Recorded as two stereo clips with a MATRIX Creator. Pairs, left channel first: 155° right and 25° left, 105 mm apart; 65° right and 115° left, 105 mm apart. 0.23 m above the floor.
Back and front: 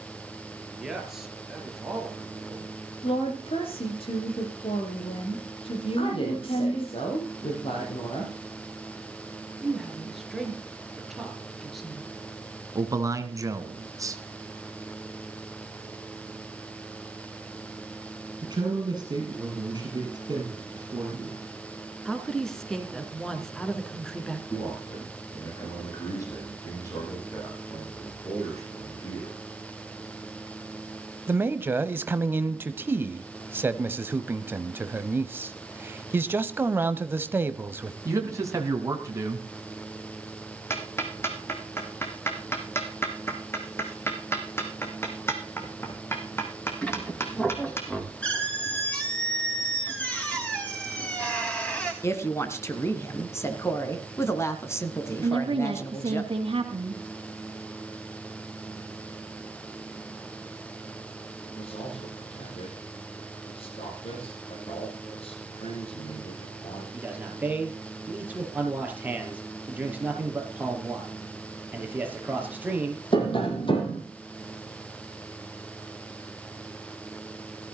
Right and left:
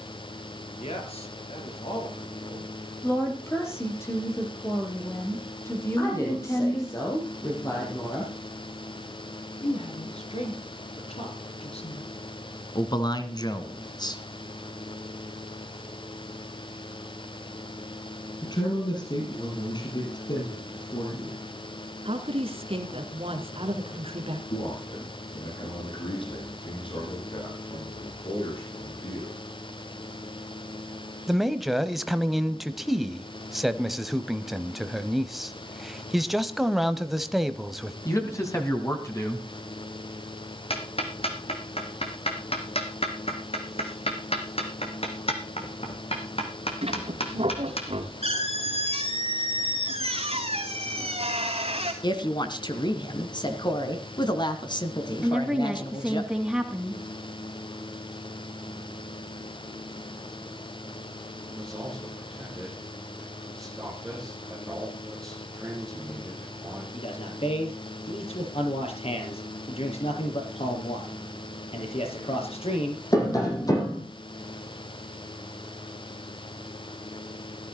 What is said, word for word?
Yes, that was all. Lord Percy, too, the poorly one. To view I didn't say so, replied Laura. You had a strength to talk just now. Opaline Jones. The General Estate Loan should be extended to four years. How could he escape at once out of the country back? Too often, in economic reasoning, things are looked at from the employer's point of view. The Major is coming in to tea, said Missus Hoopington to her niece. He's just gone round to the stables with... You hypnotists have your work to do. If you want to read him, said Corey, with a laugh of sympathy and for an imaginable joke. Every night the same thing happens. It's also intended to stop this adulterous transmitted on. He does not bathe, he eats with unwashed hands, he drinks nothing but palm wine. And if he has to cross a stream...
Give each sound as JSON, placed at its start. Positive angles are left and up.
{"t": 0.8, "sound": "a man speaking", "azimuth_deg": -65, "distance_m": 5.0}
{"t": 3.0, "sound": "a woman speaking", "azimuth_deg": -130, "distance_m": 5.0}
{"t": 6.0, "sound": "a woman speaking", "azimuth_deg": -125, "distance_m": 6.5}
{"t": 9.6, "sound": "a woman speaking", "azimuth_deg": -70, "distance_m": 4.0}
{"t": 12.8, "sound": "a man speaking", "azimuth_deg": -30, "distance_m": 1.9}
{"t": 18.4, "sound": "a man speaking", "azimuth_deg": -30, "distance_m": 6.5}
{"t": 22.1, "sound": "a woman speaking", "azimuth_deg": 120, "distance_m": 3.0}
{"t": 24.5, "sound": "a man speaking", "azimuth_deg": -100, "distance_m": 9.5}
{"t": 31.3, "sound": "a man speaking", "azimuth_deg": 25, "distance_m": 0.9}
{"t": 38.0, "sound": "a man speaking", "azimuth_deg": -25, "distance_m": 2.0}
{"t": 40.7, "sound": "ticking", "azimuth_deg": -90, "distance_m": 2.5}
{"t": 46.8, "sound": "a squeak", "azimuth_deg": 125, "distance_m": 3.5}
{"t": 52.0, "sound": "a woman speaking", "azimuth_deg": -100, "distance_m": 2.0}
{"t": 55.2, "sound": "a woman speaking", "azimuth_deg": 25, "distance_m": 2.5}
{"t": 61.4, "sound": "a man speaking", "azimuth_deg": -155, "distance_m": 6.0}
{"t": 66.9, "sound": "a man speaking", "azimuth_deg": -50, "distance_m": 4.5}
{"t": 73.1, "sound": "tapping", "azimuth_deg": -125, "distance_m": 5.0}